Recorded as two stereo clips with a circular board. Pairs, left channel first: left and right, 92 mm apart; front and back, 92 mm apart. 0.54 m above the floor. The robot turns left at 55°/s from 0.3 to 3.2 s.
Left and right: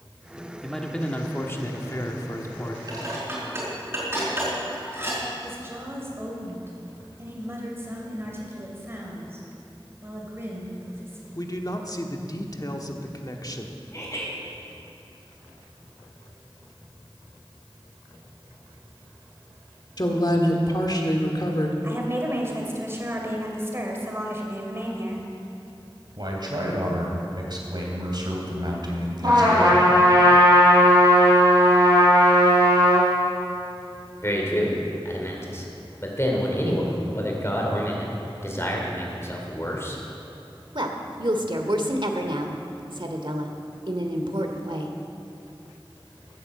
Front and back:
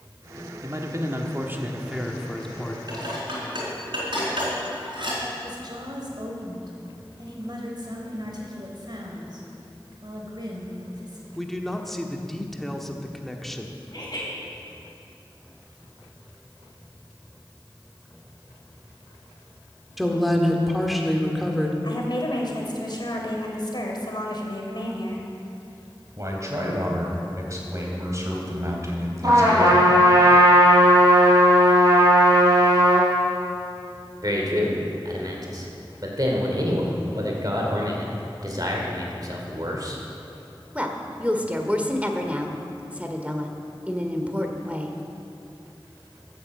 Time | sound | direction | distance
0.6 | a man speaking | straight behind | 1.3 m
2.9 | dishes clattering | 135° right | 4 m
5.4 | a woman speaking | 150° right | 3 m
11.3 | a man speaking | 85° left | 1.1 m
13.9 | laughter | 45° left | 4 m
20.0 | a woman speaking | 90° left | 1.7 m
21.8 | a woman speaking | 30° right | 2.5 m
26.2 | a man speaking | 125° right | 2.5 m
29.2 | a trumpet | 130° right | 5 m
34.2 | a man speaking | 145° left | 2.5 m
40.8 | a woman speaking | 105° right | 1.3 m